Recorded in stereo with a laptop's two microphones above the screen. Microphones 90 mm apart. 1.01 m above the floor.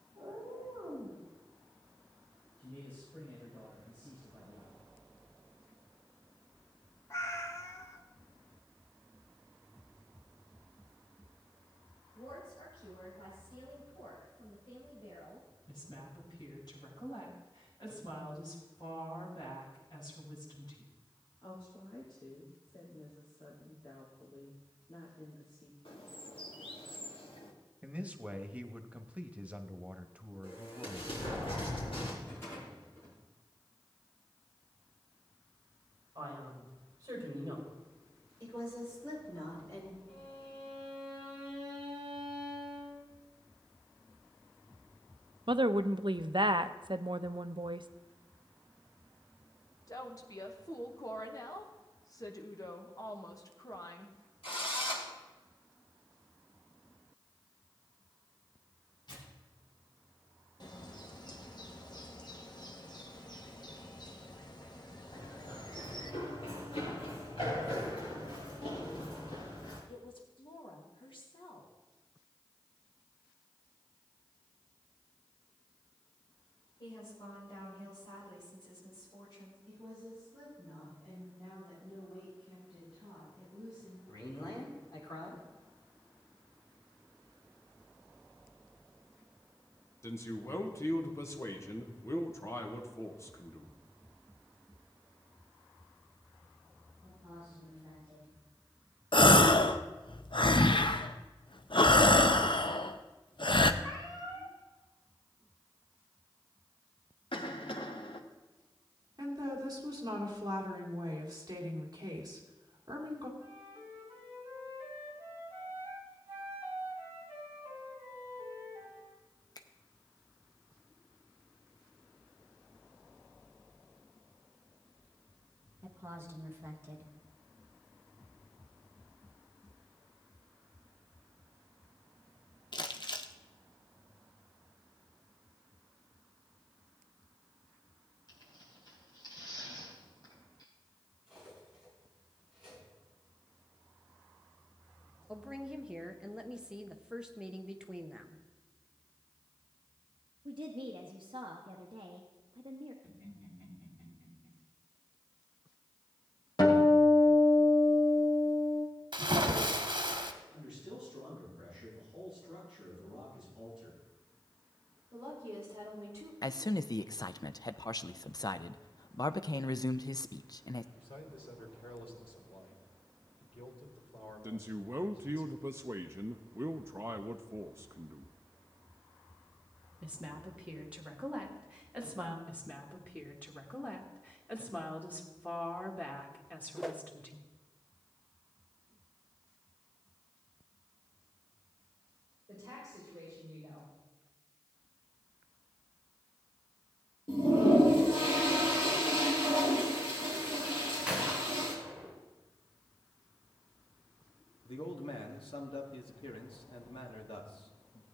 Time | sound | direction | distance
0.1 | a cat meowing | 35° right (ahead or behind) | 3.5 m
2.6 | a man speaking | 20° left (ahead or behind) | 3.5 m
7.1 | a cat meowing | 35° left (ahead or behind) | 1.1 m
12.2 | a woman speaking | 55° left (ahead or behind) | 4.5 m
15.7 | a woman speaking | 50° left (ahead or behind) | 5.5 m
21.4 | a woman speaking | 65° left (ahead or behind) | 3 m
25.9 | a bird | 80° left | 1.5 m
27.8 | a man speaking | 15° right (ahead or behind) | 1.2 m
30.4 | an explosion | 75° left (ahead or behind) | 4 m
32.2 | a rattle | 30° left (ahead or behind) | 3 m
36.1 | a man speaking | 40° right (ahead or behind) | 4 m
38.4 | a woman speaking | 30° left (ahead or behind) | 4 m
40.1 | a violin | 15° left (ahead or behind) | 5.5 m
45.5 | a woman speaking | 60° right (ahead or behind) | 0.6 m
49.9 | a woman speaking | 40° left (ahead or behind) | 1.1 m
54.4 | a drill | 80° left | 3 m
59.1 | tearing paper | 55° left (ahead or behind) | 3.5 m
60.6 | a bird | 50° left (ahead or behind) | 1.2 m
65.1 | running footsteps | 75° left (ahead or behind) | 4 m
69.9 | a woman speaking | 70° left (ahead or behind) | 2.5 m
76.8 | a woman speaking | 45° left (ahead or behind) | 4.5 m
79.7 | a woman speaking | 10° right (ahead or behind) | 5 m
84.1 | a man speaking | 50° left (ahead or behind) | 2.5 m
90.0 | a man speaking | 30° left (ahead or behind) | 1.1 m
97.0 | a woman speaking | 20° right (ahead or behind) | 6.5 m
99.1 | a gasp | 65° left (ahead or behind) | 0.5 m
103.8 | a cat meowing | 40° left (ahead or behind) | 3.5 m
107.3 | a cough | 70° left (ahead or behind) | 1.3 m
109.2 | a woman speaking | 45° right (ahead or behind) | 2.5 m
113.4 | a flute | 30° right (ahead or behind) | 2.5 m
119.5 | a finger snap | 45° left (ahead or behind) | 0.6 m
125.8 | a woman speaking | 30° right (ahead or behind) | 1.3 m
132.7 | crumpling | 55° left (ahead or behind) | 0.7 m
138.3 | tearing paper | 50° left (ahead or behind) | 4 m
141.3 | cutlery clinking | 10° right (ahead or behind) | 4.5 m
145.3 | a woman speaking | 10° right (ahead or behind) | 0.7 m
150.4 | a woman speaking | 60° right (ahead or behind) | 1.0 m
153.0 | laughter | 25° right (ahead or behind) | 3.5 m
156.6 | a guitar | 50° left (ahead or behind) | 2.0 m
159.1 | a splash | 60° right (ahead or behind) | 1.1 m
160.5 | a man speaking | 10° right (ahead or behind) | 6.5 m
165.1 | a woman speaking | 30° right (ahead or behind) | 3 m
166.4 | a man speaking | 45° left (ahead or behind) | 0.5 m
170.9 | a man speaking | 75° left (ahead or behind) | 3 m
174.4 | a man speaking | 25° right (ahead or behind) | 0.5 m
180.0 | a woman speaking | 15° right (ahead or behind) | 1.3 m
182.5 | a woman speaking | 20° left (ahead or behind) | 1.6 m
186.8 | a whoosh | centre (ahead or behind) | 0.6 m
192.5 | a woman speaking | 40° right (ahead or behind) | 4 m
197.3 | a toilet flushing | 65° left (ahead or behind) | 3.5 m
201.1 | a gunshot | 10° right (ahead or behind) | 1.2 m
204.7 | a man speaking | 80° left | 1.3 m